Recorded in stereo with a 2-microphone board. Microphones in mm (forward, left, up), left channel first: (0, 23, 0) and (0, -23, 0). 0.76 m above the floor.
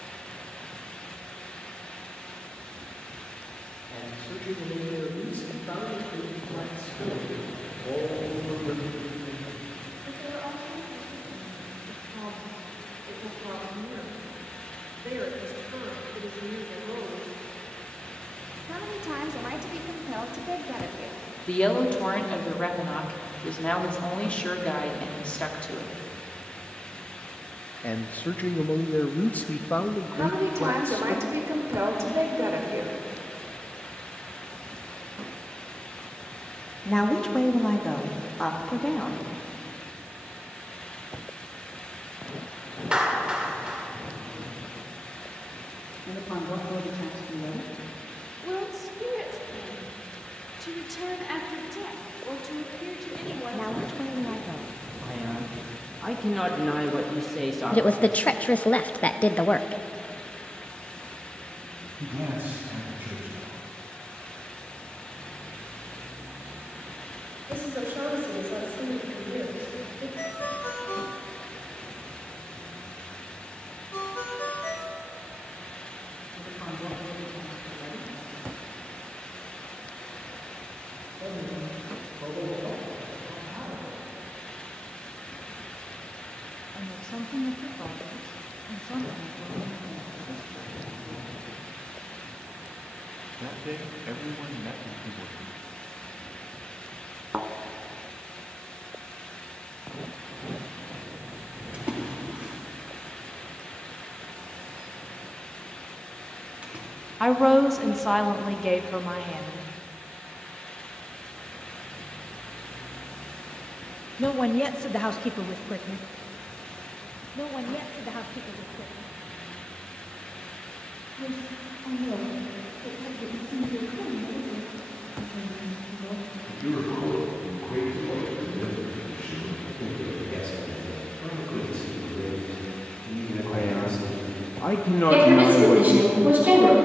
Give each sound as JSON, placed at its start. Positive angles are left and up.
{"t": 3.9, "sound": "a man speaking", "side_deg": 40, "distance_m": 3.0}
{"t": 10.1, "sound": "a woman speaking", "side_deg": -40, "distance_m": 3.5}
{"t": 11.9, "sound": "a woman speaking", "side_deg": -75, "distance_m": 3.0}
{"t": 18.7, "sound": "a woman speaking", "side_deg": -20, "distance_m": 1.3}
{"t": 21.5, "sound": "a woman speaking", "side_deg": 25, "distance_m": 1.4}
{"t": 27.8, "sound": "a man speaking", "side_deg": 35, "distance_m": 0.6}
{"t": 30.2, "sound": "a woman speaking", "side_deg": -75, "distance_m": 2.0}
{"t": 36.9, "sound": "a woman speaking", "side_deg": 15, "distance_m": 1.3}
{"t": 42.9, "sound": "a clap", "side_deg": -20, "distance_m": 2.0}
{"t": 46.1, "sound": "a man speaking", "side_deg": 55, "distance_m": 1.5}
{"t": 48.4, "sound": "a woman speaking", "side_deg": 5, "distance_m": 1.8}
{"t": 53.5, "sound": "a woman speaking", "side_deg": 0, "distance_m": 0.7}
{"t": 55.0, "sound": "a man speaking", "side_deg": 0, "distance_m": 1.1}
{"t": 57.7, "sound": "a woman speaking", "side_deg": 30, "distance_m": 0.5}
{"t": 62.0, "sound": "a man speaking", "side_deg": -80, "distance_m": 3.0}
{"t": 67.5, "sound": "a woman speaking", "side_deg": -55, "distance_m": 3.5}
{"t": 70.2, "sound": "a ringtone", "side_deg": 55, "distance_m": 1.8}
{"t": 76.4, "sound": "a man speaking", "side_deg": 20, "distance_m": 3.5}
{"t": 81.2, "sound": "a man speaking", "side_deg": -60, "distance_m": 4.0}
{"t": 86.8, "sound": "a woman speaking", "side_deg": 20, "distance_m": 1.0}
{"t": 93.4, "sound": "a man speaking", "side_deg": -25, "distance_m": 1.3}
{"t": 97.3, "sound": "a thud", "side_deg": -40, "distance_m": 0.9}
{"t": 101.7, "sound": "a splash", "side_deg": -30, "distance_m": 1.9}
{"t": 107.2, "sound": "a woman speaking", "side_deg": 0, "distance_m": 0.9}
{"t": 114.2, "sound": "a woman speaking", "side_deg": 20, "distance_m": 0.6}
{"t": 117.3, "sound": "a woman speaking", "side_deg": 40, "distance_m": 0.9}
{"t": 121.2, "sound": "a woman speaking", "side_deg": 35, "distance_m": 3.5}
{"t": 126.5, "sound": "a man speaking", "side_deg": 50, "distance_m": 3.5}
{"t": 129.7, "sound": "a man speaking", "side_deg": 30, "distance_m": 5.5}
{"t": 133.4, "sound": "a man speaking", "side_deg": 55, "distance_m": 0.8}
{"t": 135.1, "sound": "a woman speaking", "side_deg": -40, "distance_m": 5.5}